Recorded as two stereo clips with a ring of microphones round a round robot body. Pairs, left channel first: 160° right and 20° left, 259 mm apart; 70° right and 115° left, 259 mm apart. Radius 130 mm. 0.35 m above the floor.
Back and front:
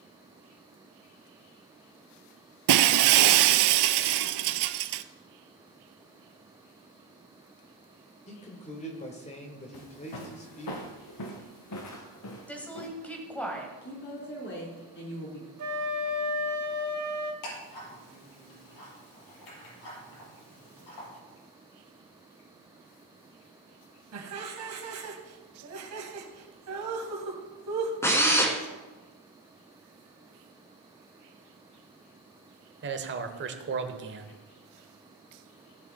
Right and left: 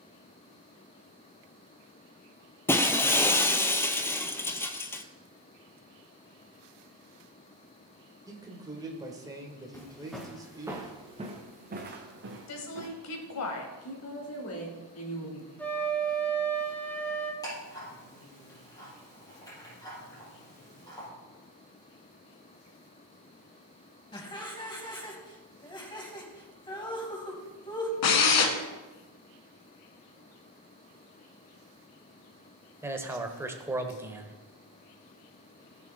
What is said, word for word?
He concluded by saying that he placed his feet. Cicely, keep quiet. Keep out of their way, and you will be. That is how our first quarrel began.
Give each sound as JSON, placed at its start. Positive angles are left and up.
{"t": 2.7, "sound": "breaking glass", "azimuth_deg": 15, "distance_m": 0.6}
{"t": 8.3, "sound": "a man speaking", "azimuth_deg": 175, "distance_m": 1.5}
{"t": 9.7, "sound": "footsteps", "azimuth_deg": -150, "distance_m": 2.0}
{"t": 12.5, "sound": "a woman speaking", "azimuth_deg": -75, "distance_m": 1.9}
{"t": 13.8, "sound": "a woman speaking", "azimuth_deg": -105, "distance_m": 3.5}
{"t": 15.6, "sound": "a flute", "azimuth_deg": 15, "distance_m": 1.6}
{"t": 17.4, "sound": "ticking", "azimuth_deg": -145, "distance_m": 5.5}
{"t": 24.1, "sound": "laughter", "azimuth_deg": 5, "distance_m": 2.5}
{"t": 28.0, "sound": "a drill", "azimuth_deg": -75, "distance_m": 1.6}
{"t": 32.8, "sound": "a man speaking", "azimuth_deg": 35, "distance_m": 1.1}